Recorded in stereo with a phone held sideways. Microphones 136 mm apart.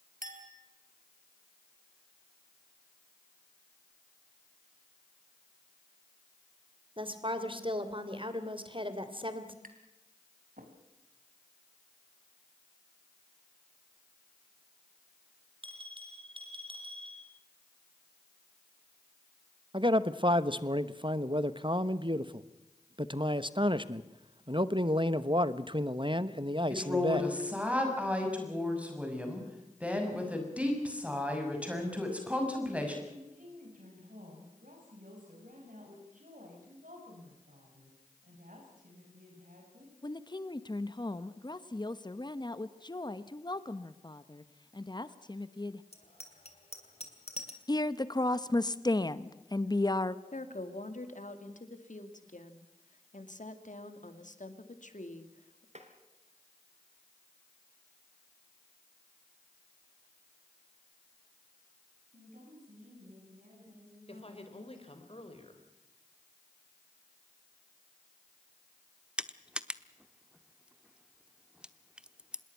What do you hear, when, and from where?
0.2 s a clink: 85° right, 4 m
7.0 s a woman speaking: 40° right (ahead or behind), 2.5 m
9.6 s tapping: 85° right, 3 m
15.6 s a bell: 40° right (ahead or behind), 5.5 m
19.7 s a man speaking: 35° right (ahead or behind), 1.1 m
26.7 s a woman speaking: 10° right (ahead or behind), 6.5 m
33.0 s a woman speaking: 80° right, 6.5 m
40.0 s a woman speaking: 30° left (ahead or behind), 1.1 m
45.9 s a bicycle bell: 50° left (ahead or behind), 3 m
47.7 s a woman speaking: 30° left (ahead or behind), 1.1 m
50.3 s a woman speaking: 65° left (ahead or behind), 2.5 m
55.8 s tapping: 55° right (ahead or behind), 2.5 m
62.1 s a woman speaking: 75° right (ahead or behind), 9.5 m
64.1 s a woman speaking: 45° left (ahead or behind), 4 m
69.2 s crushing: 5° right (ahead or behind), 0.9 m